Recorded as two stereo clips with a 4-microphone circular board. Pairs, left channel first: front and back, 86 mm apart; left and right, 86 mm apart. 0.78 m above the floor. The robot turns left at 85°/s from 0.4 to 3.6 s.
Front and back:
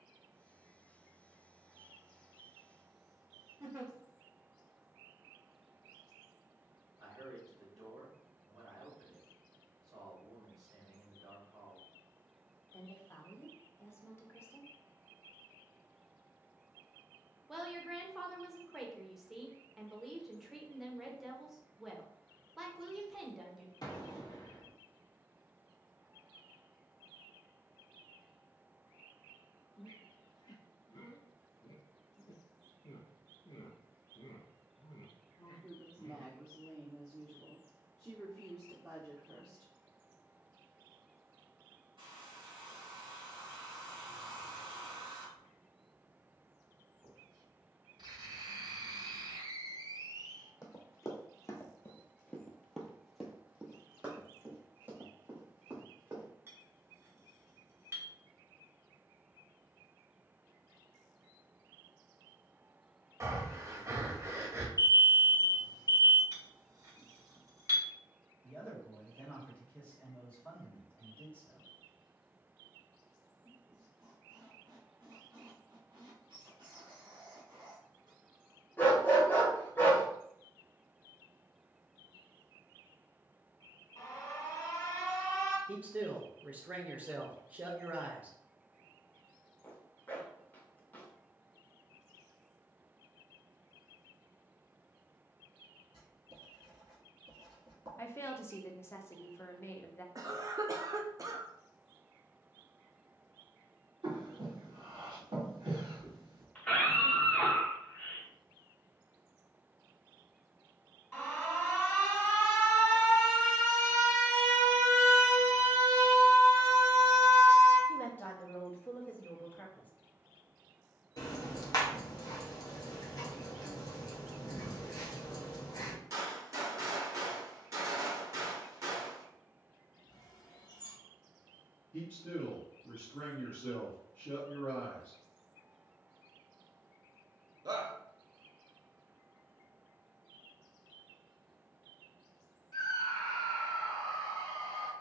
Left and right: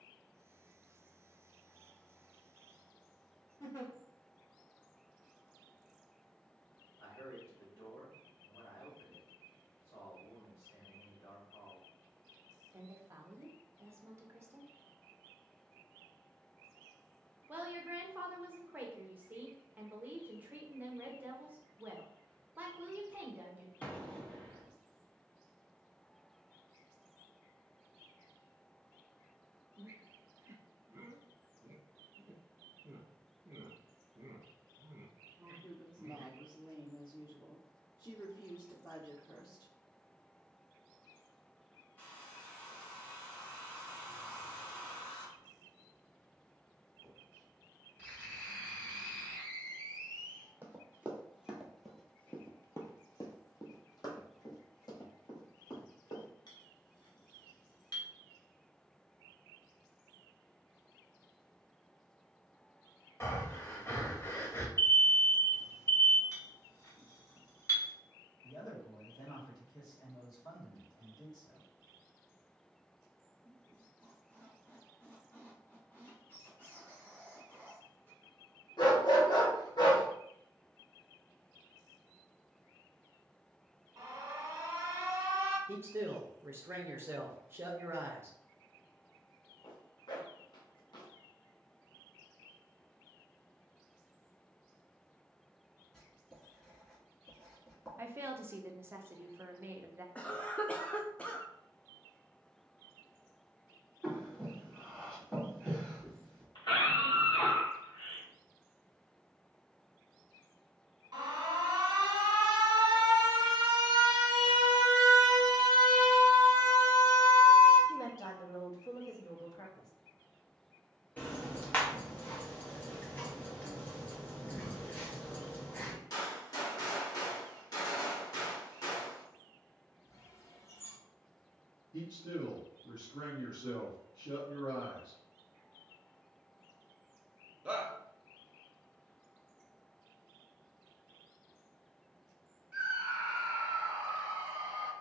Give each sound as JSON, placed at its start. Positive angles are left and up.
{"t": 3.6, "sound": "a giggle", "azimuth_deg": 130, "distance_m": 1.5}
{"t": 7.0, "sound": "a man speaking", "azimuth_deg": 130, "distance_m": 1.9}
{"t": 12.7, "sound": "a woman speaking", "azimuth_deg": -50, "distance_m": 0.7}
{"t": 17.5, "sound": "a woman speaking", "azimuth_deg": -95, "distance_m": 0.7}
{"t": 23.8, "sound": "an explosion", "azimuth_deg": 20, "distance_m": 0.9}
{"t": 29.8, "sound": "a squeak", "azimuth_deg": -30, "distance_m": 0.5}
{"t": 35.6, "sound": "a woman speaking", "azimuth_deg": 105, "distance_m": 1.8}
{"t": 42.0, "sound": "a hair dryer", "azimuth_deg": 160, "distance_m": 1.6}
{"t": 45.4, "sound": "writing", "azimuth_deg": 150, "distance_m": 2.0}
{"t": 50.6, "sound": "running footsteps", "azimuth_deg": -30, "distance_m": 1.3}
{"t": 56.5, "sound": "a clink", "azimuth_deg": 120, "distance_m": 1.0}
{"t": 63.2, "sound": "breathing", "azimuth_deg": 140, "distance_m": 0.7}
{"t": 64.8, "sound": "an alarm", "azimuth_deg": 35, "distance_m": 0.7}
{"t": 66.3, "sound": "a clink", "azimuth_deg": 135, "distance_m": 1.8}
{"t": 68.4, "sound": "a man speaking", "azimuth_deg": 70, "distance_m": 1.8}
{"t": 73.4, "sound": "a squeak", "azimuth_deg": 155, "distance_m": 1.2}
{"t": 78.8, "sound": "a dog barking", "azimuth_deg": 65, "distance_m": 1.4}
{"t": 84.0, "sound": "an alarm", "azimuth_deg": -40, "distance_m": 1.1}
{"t": 85.7, "sound": "a man speaking", "azimuth_deg": -120, "distance_m": 0.6}
{"t": 89.6, "sound": "a zipper", "azimuth_deg": 70, "distance_m": 1.0}
{"t": 95.9, "sound": "writing", "azimuth_deg": 170, "distance_m": 2.0}
{"t": 98.0, "sound": "a woman speaking", "azimuth_deg": -45, "distance_m": 0.6}
{"t": 100.2, "sound": "a cough", "azimuth_deg": 160, "distance_m": 0.5}
{"t": 104.0, "sound": "breathing", "azimuth_deg": 170, "distance_m": 1.5}
{"t": 106.5, "sound": "a scream", "azimuth_deg": 75, "distance_m": 1.7}
{"t": 111.1, "sound": "an alarm", "azimuth_deg": -65, "distance_m": 0.9}
{"t": 117.9, "sound": "a woman speaking", "azimuth_deg": 65, "distance_m": 0.8}
{"t": 121.2, "sound": "ticking", "azimuth_deg": 25, "distance_m": 1.0}
{"t": 126.1, "sound": "a gunshot", "azimuth_deg": 130, "distance_m": 1.3}
{"t": 130.1, "sound": "a bird", "azimuth_deg": 35, "distance_m": 0.6}
{"t": 131.9, "sound": "a man speaking", "azimuth_deg": 65, "distance_m": 1.4}
{"t": 137.7, "sound": "a shout", "azimuth_deg": -165, "distance_m": 0.7}
{"t": 142.7, "sound": "a scream", "azimuth_deg": -20, "distance_m": 1.5}